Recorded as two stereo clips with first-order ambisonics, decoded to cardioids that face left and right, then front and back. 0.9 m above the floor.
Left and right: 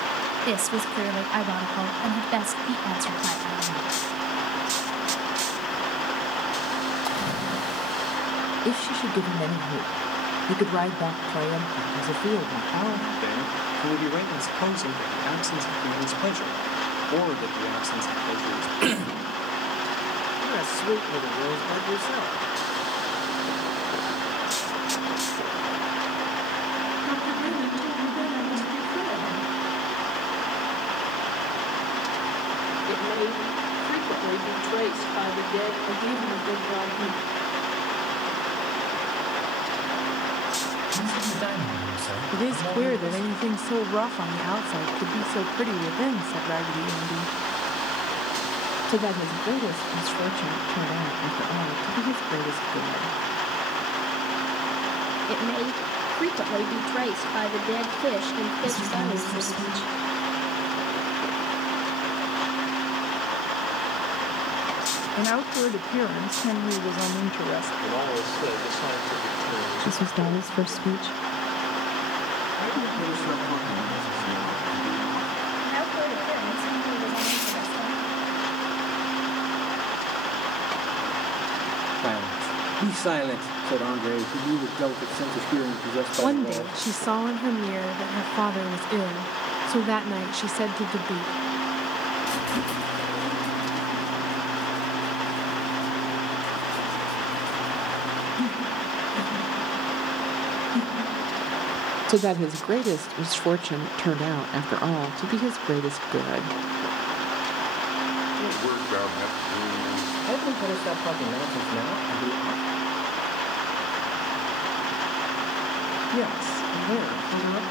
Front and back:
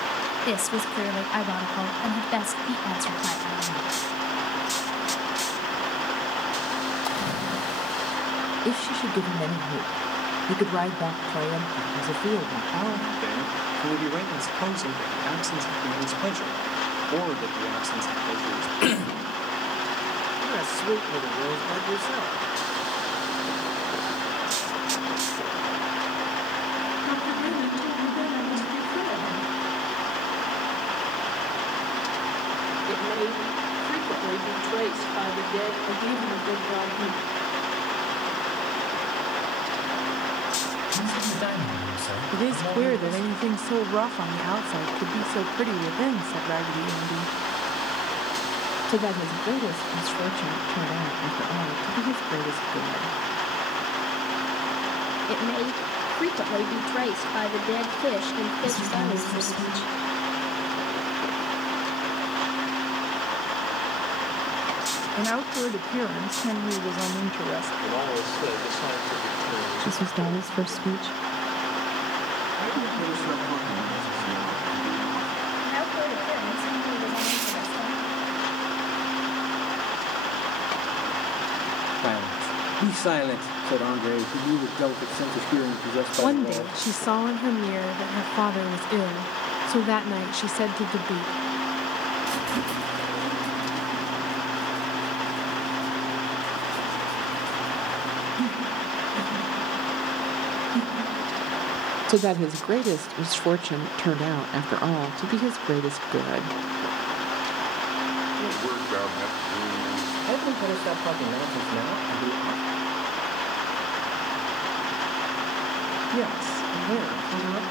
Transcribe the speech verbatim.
This was clearly ironical and had best be answered by irony. If she should give him any hope, he could ride back triumphant as a field marshal. Then, he would be right in supposing that the absence of pain is pleasure, or that the absence of pleasure is pain. You're a sweet little rosebud yourself. Doctor Raymond told me that I was your friend. It may frequently be traced by the dead or even a good God. It is queer that anything so rough on the outside could be so pretty within, said Raggedy Andy. So that his greatest misfortune turned out, after all, to be his greatest good. It may frequently be traced by the dead fish in fish bones. In outward appearance, Henry was uninterested. This was Dolly's first speech. In outward appearance, Henry was uninterested. Silence. Be silent, said Andre, who knew the delicate sense of hearing possessed by One day, she saw in her mirror that her father was ill, so that night she said to Debut, so that his greatest misfortune turned out, after all, to be his greatest good. What word about that? I think better stop talking nonsense now and be off. Yes, and where? Further up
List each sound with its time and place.
0.5 s a woman speaking: 60° right, 1.2 m
7.0 s a splash: 35° left, 2.5 m
8.7 s a woman speaking: 65° left, 1.1 m
12.7 s a man speaking: 105° left, 1.9 m
18.8 s throat clearing: 30° right, 1.5 m
20.4 s a man speaking: 95° left, 1.1 m
27.1 s a woman speaking: 5° left, 9.5 m
32.9 s a woman speaking: 95° left, 3 m
35.9 s a woman speaking: 5° left, 2.5 m
40.9 s a man speaking: 15° right, 4 m
42.3 s a woman speaking: 175° right, 0.7 m
48.9 s a woman speaking: 50° left, 1.4 m
55.3 s a woman speaking: 25° right, 0.7 m
58.6 s a woman speaking: 15° right, 8.5 m
65.2 s a woman speaking: 90° left, 0.6 m
67.8 s a man speaking: 40° left, 2.5 m
69.8 s a woman speaking: 100° left, 0.5 m
72.6 s a man speaking: 110° left, 8.5 m
75.6 s a woman speaking: 40° left, 4.5 m
77.1 s tearing paper: 120° left, 5.5 m
82.0 s a man speaking: 5° right, 1.2 m
86.2 s a woman speaking: 15° right, 0.6 m
92.2 s a squeak: 110° left, 6.5 m
98.4 s laughter: 115° left, 7.5 m
102.1 s a woman speaking: 145° right, 0.5 m
108.4 s a man speaking: 105° left, 2.5 m
110.3 s a man speaking: 175° left, 1.3 m
116.1 s a woman speaking: 115° left, 1.6 m